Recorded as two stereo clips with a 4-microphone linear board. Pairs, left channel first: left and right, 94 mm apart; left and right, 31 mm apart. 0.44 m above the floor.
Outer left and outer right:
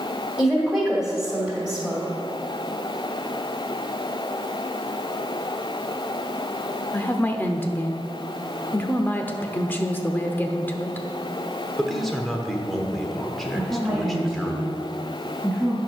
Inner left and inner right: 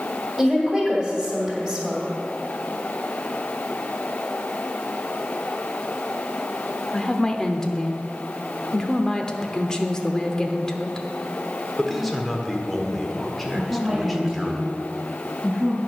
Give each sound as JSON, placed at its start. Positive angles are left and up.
{"t": 0.4, "sound": "a woman speaking", "side_deg": -10, "distance_m": 2.0}
{"t": 6.9, "sound": "a woman speaking", "side_deg": 20, "distance_m": 0.8}
{"t": 11.8, "sound": "a man speaking", "side_deg": 0, "distance_m": 1.1}
{"t": 13.5, "sound": "a woman speaking", "side_deg": 0, "distance_m": 3.5}